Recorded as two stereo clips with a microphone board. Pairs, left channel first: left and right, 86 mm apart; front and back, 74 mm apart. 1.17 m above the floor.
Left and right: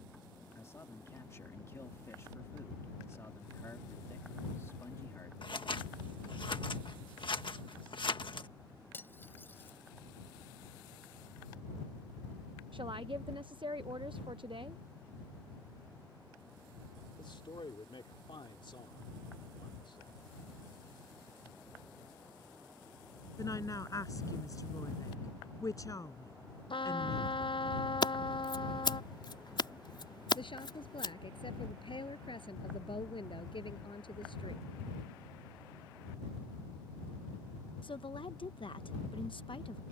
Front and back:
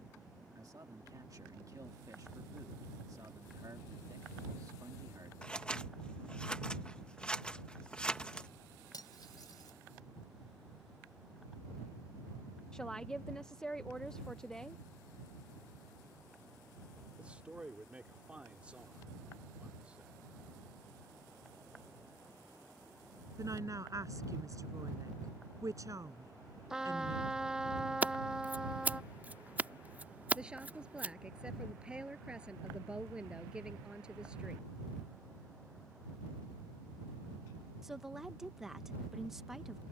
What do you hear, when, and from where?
0.6 s a man speaking: 145° left
5.4 s scissors: 75° left
8.9 s cutlery clinking: 25° left
12.7 s a woman speaking: 80° right
17.2 s a man speaking: 105° left
23.4 s a woman speaking: 140° left
26.7 s a trumpet: 100° left
28.0 s scissors: 110° left
30.4 s a woman speaking: 100° left
37.8 s a woman speaking: 95° left